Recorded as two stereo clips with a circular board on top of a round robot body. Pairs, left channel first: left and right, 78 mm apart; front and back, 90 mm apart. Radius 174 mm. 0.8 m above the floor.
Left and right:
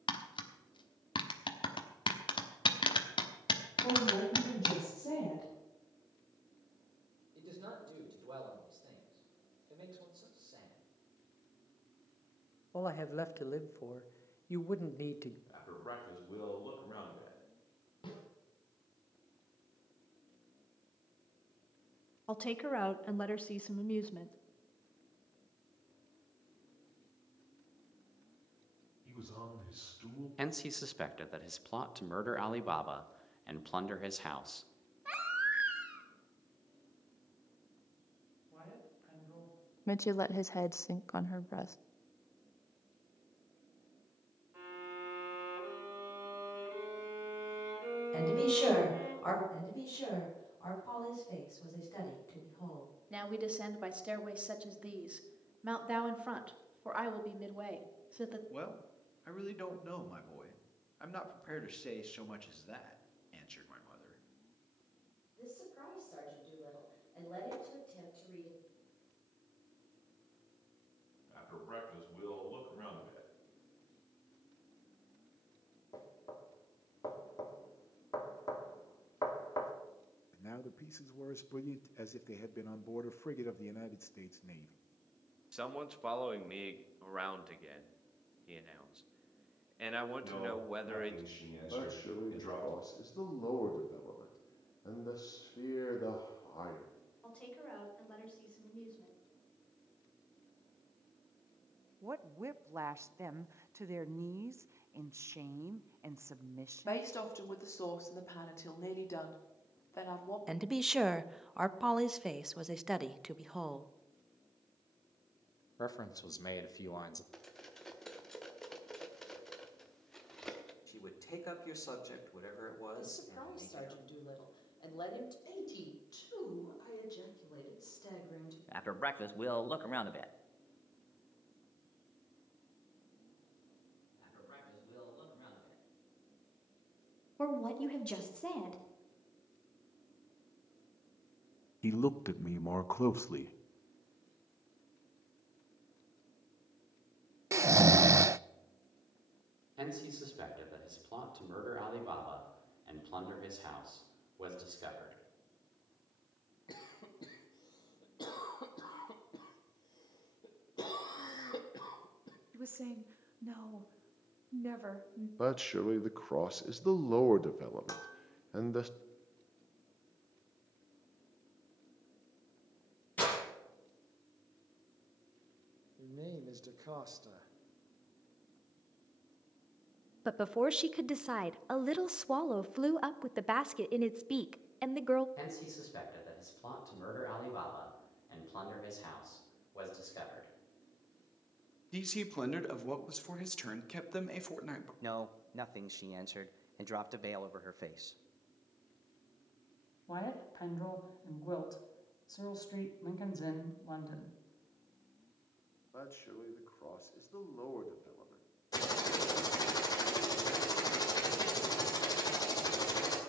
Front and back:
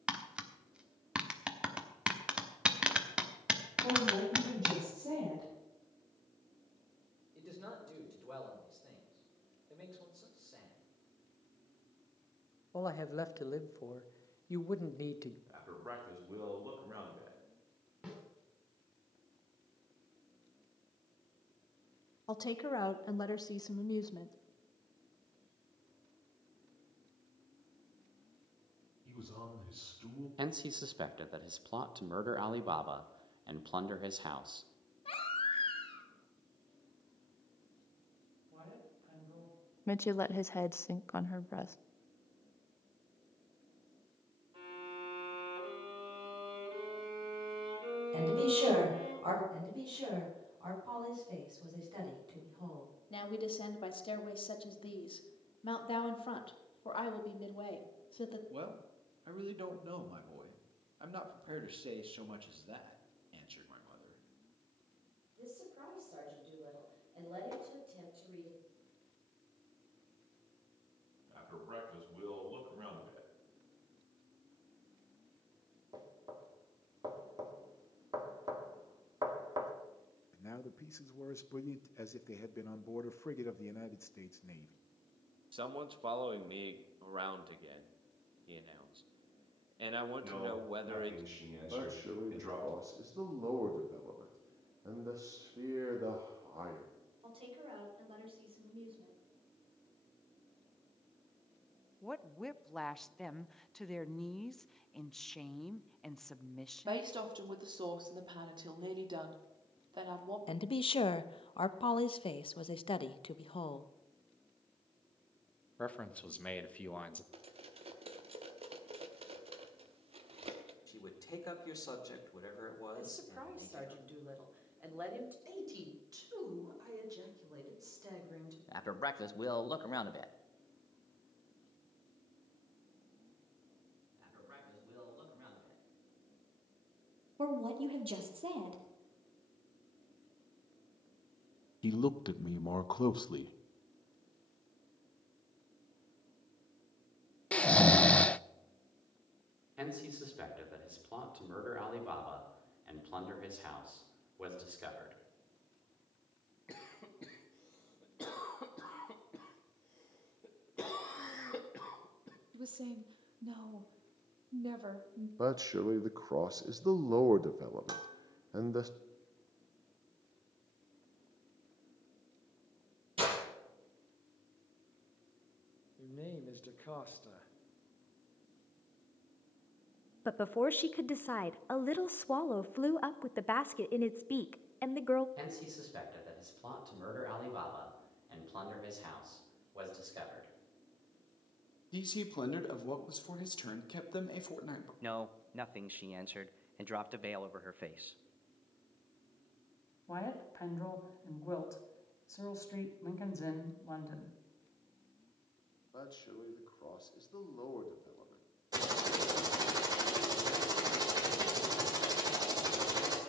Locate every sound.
0.1 s tapping: 100° left, 1.3 m
3.8 s a woman speaking: 135° left, 7 m
7.3 s a man speaking: 105° right, 4 m
12.7 s a man speaking: 45° left, 1.1 m
15.5 s a man speaking: 125° left, 2.5 m
18.0 s a snare drum: 105° left, 4 m
22.3 s a woman speaking: 25° left, 1.2 m
29.1 s a man speaking: 165° right, 5.5 m
30.4 s a man speaking: 175° left, 1.1 m
35.0 s a baby crying: 20° right, 3.5 m
38.5 s a woman speaking: 175° left, 5.5 m
39.9 s a woman speaking: 55° left, 0.6 m
44.5 s a violin: 155° right, 6.5 m
48.1 s a woman speaking: 170° left, 6 m
49.5 s a woman speaking: 145° left, 8.5 m
53.1 s a woman speaking: 15° right, 2 m
58.5 s a man speaking: 170° left, 1.9 m
65.4 s a woman speaking: 165° left, 5 m
67.5 s tapping: 130° right, 3 m
71.3 s a man speaking: 155° left, 8 m
75.9 s knocking: 135° left, 2.5 m
80.3 s a man speaking: 50° left, 0.8 m
85.5 s a man speaking: 170° right, 1.4 m
90.2 s a man speaking: 125° left, 7.5 m
91.7 s a man speaking: 130° left, 1.8 m
97.2 s a woman speaking: 165° left, 4.5 m
102.0 s a woman speaking: 85° right, 0.9 m
106.9 s a woman speaking: 145° left, 2 m
110.5 s a woman speaking: 5° right, 0.9 m
115.8 s a man speaking: 70° left, 1.4 m
117.3 s cutlery clinking: 175° left, 1.1 m
120.9 s a man speaking: 50° left, 2.5 m
123.0 s a woman speaking: 110° left, 3 m
125.5 s a woman speaking: 130° left, 4.5 m
128.7 s a man speaking: 30° left, 1.2 m
134.2 s a man speaking: 125° left, 8.5 m
137.4 s a woman speaking: 170° left, 2 m
141.8 s a man speaking: 35° left, 0.8 m
147.5 s snoring: 70° right, 0.5 m
149.8 s a man speaking: 105° right, 4.5 m
156.7 s a cough: 75° left, 1.8 m
162.5 s a woman speaking: 155° right, 1.6 m
165.4 s a man speaking: 175° right, 0.8 m
167.9 s dishes clattering: 135° left, 1.6 m
173.2 s breaking glass: 160° left, 7.5 m
176.0 s a man speaking: 65° right, 1.6 m
180.2 s a woman speaking: 25° right, 0.9 m
185.4 s a man speaking: 140° left, 5.5 m
191.9 s a man speaking: 10° left, 1.7 m
195.0 s a man speaking: 115° right, 0.8 m
200.1 s a woman speaking: 60° left, 2.5 m
205.9 s a man speaking: 35° left, 2 m
208.7 s typing on a keyboard: 130° left, 2.5 m